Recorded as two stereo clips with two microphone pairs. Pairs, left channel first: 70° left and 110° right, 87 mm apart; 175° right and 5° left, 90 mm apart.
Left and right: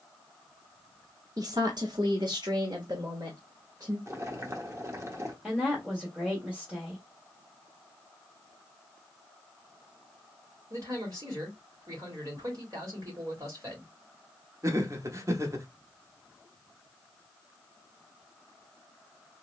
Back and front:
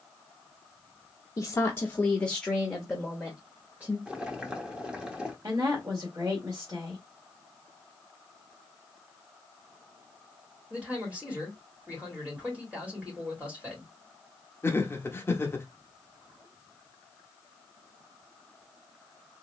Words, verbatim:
He sought to flee the strain of the moment. To... And that was a great mistake. In the time of Caesar, three hundred twenty thousand people were thus fed.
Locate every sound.
1.4 s a woman speaking: 140° right, 1.1 m; by 4.0 s 70° right, 1.7 m
4.1 s boiling: 75° right, 0.9 m
5.4 s a woman speaking: 35° right, 1.7 m
10.7 s a man speaking: 70° right, 2.5 m
14.6 s laughter: 135° right, 0.9 m